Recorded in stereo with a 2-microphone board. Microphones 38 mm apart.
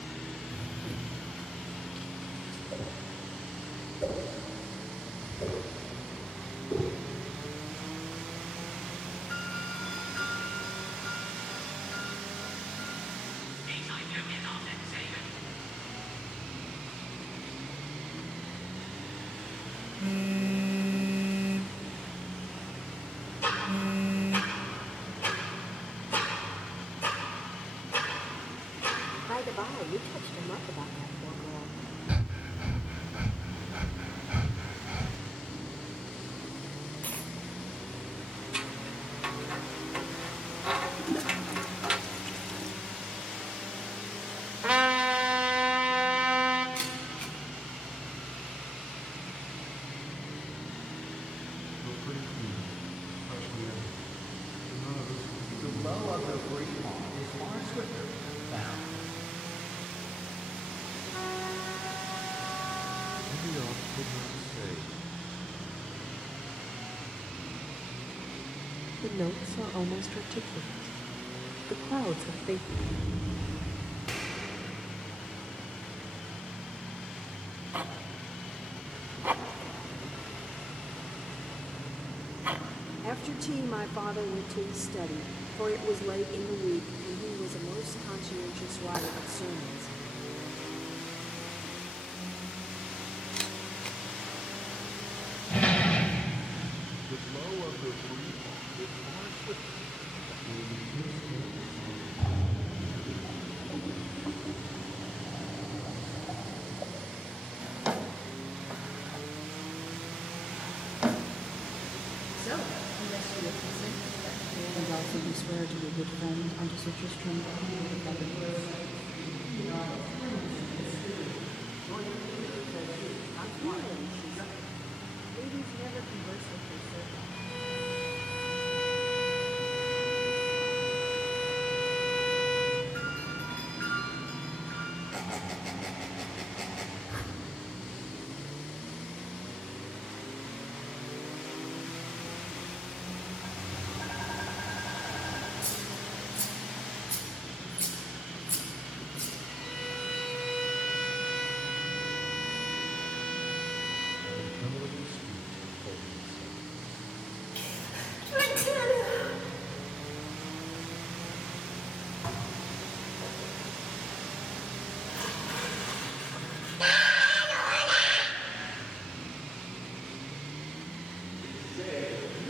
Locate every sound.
0.5 s running footsteps: 20° right (ahead or behind), 2 m; by 2.6 s 15° left (ahead or behind), 4.5 m
2.7 s a whoosh: 65° left (ahead or behind), 9 m
9.3 s a doorbell: 20° left (ahead or behind), 7.5 m
13.7 s whispering: 20° left (ahead or behind), 5 m
20.0 s a phone buzzing: 60° right (ahead or behind), 0.9 m
23.4 s ticking: 80° left, 5.5 m
29.3 s a woman speaking: 50° left (ahead or behind), 1.0 m
32.1 s breathing: 40° right (ahead or behind), 0.7 m
37.0 s a dropped coin: 55° left (ahead or behind), 0.7 m
38.5 s scissors: 20° right (ahead or behind), 1.0 m
41.0 s a toilet flushing: 20° left (ahead or behind), 0.5 m
44.6 s a trumpet: 35° right (ahead or behind), 1.1 m
46.8 s a camera shutter: 40° left (ahead or behind), 3.5 m
51.8 s a man speaking: 50° left (ahead or behind), 3.5 m
55.6 s a man speaking: 5° right (ahead or behind), 2.5 m
61.1 s a trumpet: 70° left (ahead or behind), 4 m
63.3 s a man speaking: 15° right (ahead or behind), 0.9 m
69.0 s a woman speaking: 25° right (ahead or behind), 0.8 m
72.7 s an explosion: 70° left (ahead or behind), 4.5 m
74.1 s an explosion: 10° left (ahead or behind), 0.8 m
77.7 s a zipper: 60° right (ahead or behind), 1.1 m
83.0 s a woman speaking: 10° right (ahead or behind), 0.7 m
88.9 s writing: 65° left (ahead or behind), 5.5 m
93.3 s a camera shutter: 30° left (ahead or behind), 0.6 m
95.5 s a door slam: 40° left (ahead or behind), 1.2 m
97.1 s a man speaking: 30° right (ahead or behind), 1.0 m
100.5 s a man speaking: 10° left (ahead or behind), 8.5 m
102.2 s a splash: 50° left (ahead or behind), 2 m
107.6 s a drawer: 35° right (ahead or behind), 0.8 m
112.2 s a woman speaking: 65° left (ahead or behind), 4.5 m
114.7 s a woman speaking: 30° left (ahead or behind), 1.4 m
117.3 s a woman speaking: 65° left (ahead or behind), 9.5 m
121.8 s a man speaking: 65° left (ahead or behind), 5.5 m
123.4 s a woman speaking: 40° right (ahead or behind), 1.0 m
127.3 s a violin: 25° left (ahead or behind), 1.1 m
132.9 s a doorbell: 80° left, 7.5 m
135.1 s a squeak: 20° left (ahead or behind), 4 m
137.1 s a whoosh: 35° left (ahead or behind), 2 m
143.4 s tapping: 75° left (ahead or behind), 4.5 m
145.6 s a dropped coin: 75° left (ahead or behind), 5 m
149.5 s a violin: 20° left (ahead or behind), 5.5 m
154.2 s a man speaking: 50° right (ahead or behind), 2.0 m
157.6 s a sneeze: 60° left (ahead or behind), 3.5 m
162.2 s dishes clattering: 60° left (ahead or behind), 2.5 m
165.1 s tearing paper: 65° left (ahead or behind), 6.5 m
166.8 s a shout: 15° right (ahead or behind), 2.0 m
171.4 s a woman speaking: 25° left (ahead or behind), 7.5 m